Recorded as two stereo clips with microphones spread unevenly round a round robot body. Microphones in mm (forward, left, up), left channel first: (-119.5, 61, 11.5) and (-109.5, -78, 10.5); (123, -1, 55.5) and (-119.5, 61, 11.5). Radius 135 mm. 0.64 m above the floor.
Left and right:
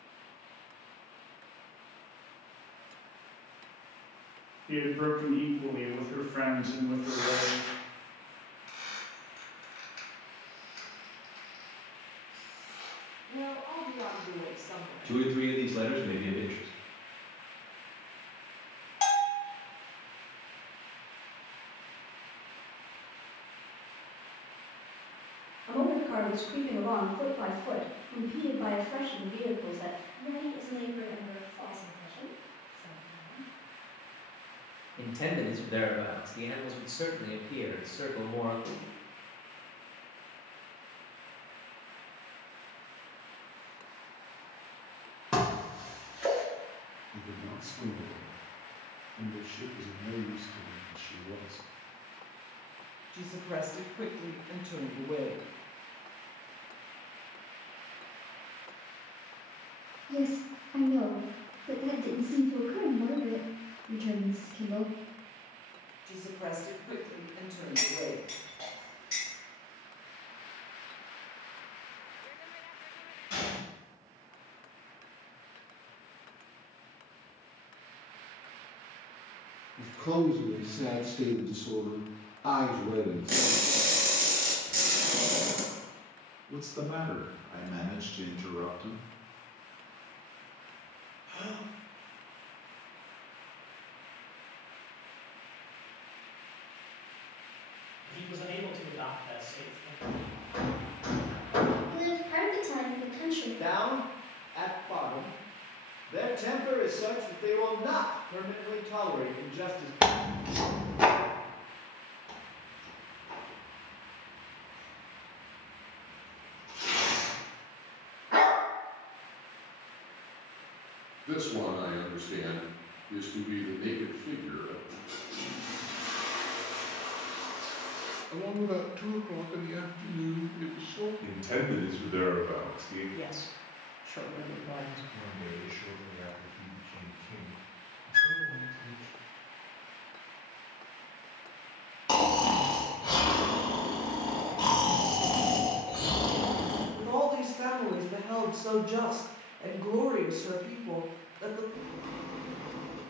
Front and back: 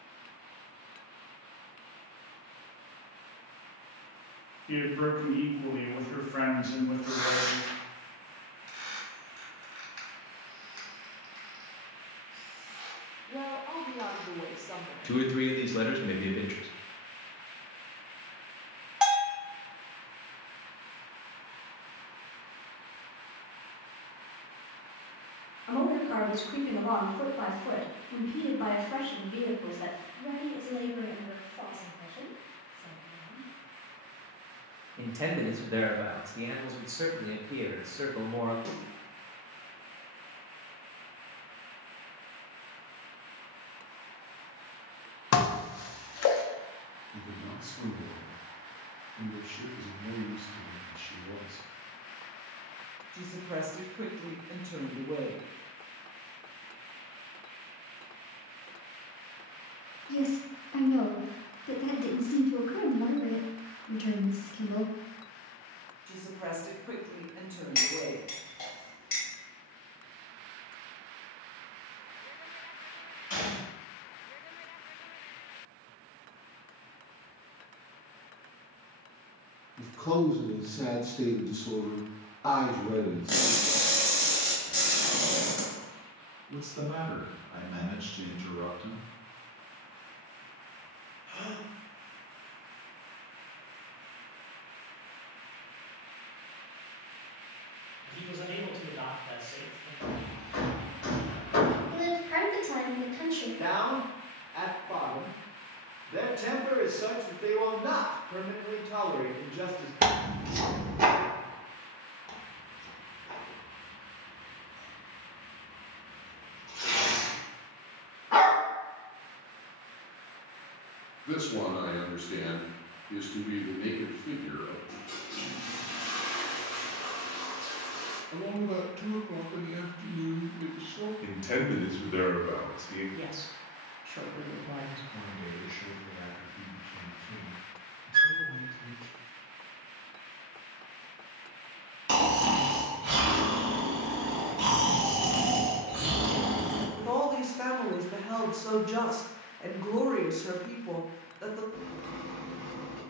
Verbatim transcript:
He had broken equally with her friends and with her wife. Well, I'll be out of the way somewhere. Two or three of these letters may be of interest. A motor car was creeping along foot by foot, impeded by a freshet of vehicles that ready as labor under false impression, said Graham. In ten minutes or thereabouts, the animals would certainly appear and circle more. He could not spoon her, and the ship was of more use to him than she was. She suppressed it quickly and turned away. Yes, I know, but that didn't seem to occur to Margaret, returned Missus Kimball. She suppressed it quickly and turned away. With clothes in a sad state of disorder, eyes red and What's the matter? I managed to interrupt him. He was unable to adopt that safe. He lived part of the time in the country. Down at bottom, their temper is such that they will not permanently tolerate injustice. This one, I understand, is to be the naked figure of... Along about two o'clock in the afternoon, it was thought... In ten minutes or thereabouts, the... Yes, shortly replied Mister One day, shortly after he became king, until the night which... With all these families beheld so just and glorious her people, that the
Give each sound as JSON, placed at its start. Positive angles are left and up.
{"t": 4.7, "sound": "a man speaking", "azimuth_deg": -35, "distance_m": 1.0}
{"t": 7.0, "sound": "tearing paper", "azimuth_deg": 60, "distance_m": 1.2}
{"t": 8.7, "sound": "a squeak", "azimuth_deg": 90, "distance_m": 1.4}
{"t": 13.3, "sound": "a woman speaking", "azimuth_deg": 70, "distance_m": 1.3}
{"t": 15.0, "sound": "a man speaking", "azimuth_deg": -20, "distance_m": 0.5}
{"t": 19.0, "sound": "a bell", "azimuth_deg": 90, "distance_m": 0.6}
{"t": 25.7, "sound": "a woman speaking", "azimuth_deg": -25, "distance_m": 1.0}
{"t": 30.1, "sound": "a woman speaking", "azimuth_deg": 70, "distance_m": 1.4}
{"t": 35.0, "sound": "a man speaking", "azimuth_deg": 120, "distance_m": 0.6}
{"t": 38.6, "sound": "a snare drum", "azimuth_deg": 80, "distance_m": 1.4}
{"t": 45.3, "sound": "dishes clattering", "azimuth_deg": 5, "distance_m": 0.5}
{"t": 47.1, "sound": "a man speaking", "azimuth_deg": 110, "distance_m": 1.4}
{"t": 53.1, "sound": "a woman speaking", "azimuth_deg": -155, "distance_m": 0.5}
{"t": 60.1, "sound": "a woman speaking", "azimuth_deg": -20, "distance_m": 0.6}
{"t": 66.1, "sound": "a woman speaking", "azimuth_deg": 115, "distance_m": 1.1}
{"t": 67.8, "sound": "cutlery clinking", "azimuth_deg": 45, "distance_m": 0.9}
{"t": 73.3, "sound": "a gunshot", "azimuth_deg": 45, "distance_m": 1.0}
{"t": 79.8, "sound": "a man speaking", "azimuth_deg": 65, "distance_m": 0.9}
{"t": 83.3, "sound": "crushing", "azimuth_deg": -90, "distance_m": 0.8}
{"t": 86.5, "sound": "a man speaking", "azimuth_deg": -145, "distance_m": 1.1}
{"t": 91.3, "sound": "a gasp", "azimuth_deg": 45, "distance_m": 1.7}
{"t": 98.0, "sound": "a man speaking", "azimuth_deg": 100, "distance_m": 1.5}
{"t": 100.0, "sound": "hammering", "azimuth_deg": 35, "distance_m": 1.3}
{"t": 101.9, "sound": "a woman speaking", "azimuth_deg": 95, "distance_m": 1.7}
{"t": 103.6, "sound": "a man speaking", "azimuth_deg": 90, "distance_m": 1.2}
{"t": 110.0, "sound": "tearing paper", "azimuth_deg": -165, "distance_m": 0.9}
{"t": 112.3, "sound": "tearing paper", "azimuth_deg": 60, "distance_m": 0.8}
{"t": 118.3, "sound": "a dog barking", "azimuth_deg": -50, "distance_m": 0.7}
{"t": 121.2, "sound": "a man speaking", "azimuth_deg": -60, "distance_m": 0.7}
{"t": 124.9, "sound": "a toilet flushing", "azimuth_deg": -25, "distance_m": 0.9}
{"t": 128.3, "sound": "a man speaking", "azimuth_deg": -160, "distance_m": 0.7}
{"t": 131.2, "sound": "a man speaking", "azimuth_deg": -70, "distance_m": 0.6}
{"t": 133.1, "sound": "a woman speaking", "azimuth_deg": 155, "distance_m": 0.7}
{"t": 135.1, "sound": "a man speaking", "azimuth_deg": 60, "distance_m": 1.4}
{"t": 138.1, "sound": "a flute", "azimuth_deg": 100, "distance_m": 1.2}
{"t": 142.1, "sound": "snoring", "azimuth_deg": 150, "distance_m": 0.7}
{"t": 146.9, "sound": "a woman speaking", "azimuth_deg": -115, "distance_m": 0.6}
{"t": 151.7, "sound": "writing", "azimuth_deg": -50, "distance_m": 1.3}